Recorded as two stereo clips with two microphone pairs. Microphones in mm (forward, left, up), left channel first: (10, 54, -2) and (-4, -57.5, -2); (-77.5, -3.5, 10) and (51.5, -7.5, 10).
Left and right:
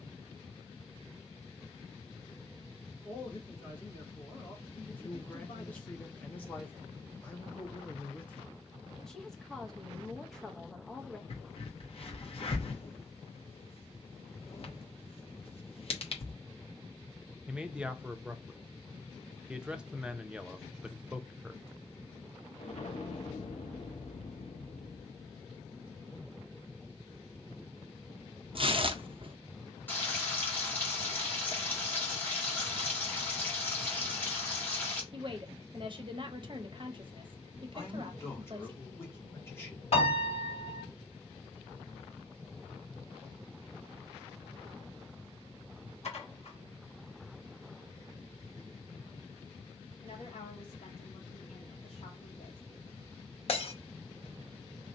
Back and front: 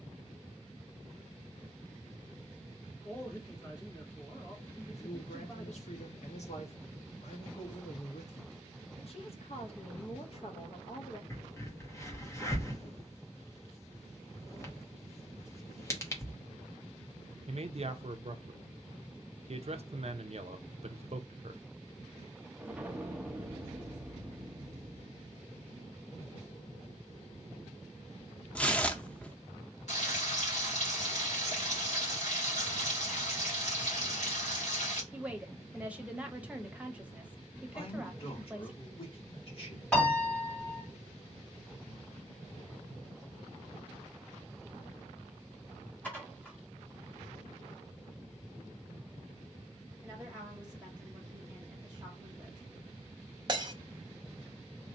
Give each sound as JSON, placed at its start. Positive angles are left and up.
{"t": 3.0, "sound": "a man speaking", "azimuth_deg": 120, "distance_m": 1.5}
{"t": 4.9, "sound": "a man speaking", "azimuth_deg": 155, "distance_m": 1.1}
{"t": 9.1, "sound": "a woman speaking", "azimuth_deg": 165, "distance_m": 0.8}
{"t": 11.3, "sound": "a crack", "azimuth_deg": 110, "distance_m": 0.9}
{"t": 17.5, "sound": "a man speaking", "azimuth_deg": -20, "distance_m": 0.5}
{"t": 22.6, "sound": "an explosion", "azimuth_deg": 80, "distance_m": 0.7}
{"t": 28.6, "sound": "tearing paper", "azimuth_deg": -105, "distance_m": 0.5}
{"t": 29.9, "sound": "frying", "azimuth_deg": 155, "distance_m": 1.7}
{"t": 35.1, "sound": "a woman speaking", "azimuth_deg": -80, "distance_m": 0.8}
{"t": 37.7, "sound": "a man speaking", "azimuth_deg": 145, "distance_m": 1.8}
{"t": 39.9, "sound": "a piano", "azimuth_deg": 105, "distance_m": 2.0}
{"t": 46.0, "sound": "dishes clattering", "azimuth_deg": 105, "distance_m": 1.4}
{"t": 50.0, "sound": "a woman speaking", "azimuth_deg": 80, "distance_m": 1.1}
{"t": 53.5, "sound": "breaking glass", "azimuth_deg": 55, "distance_m": 0.7}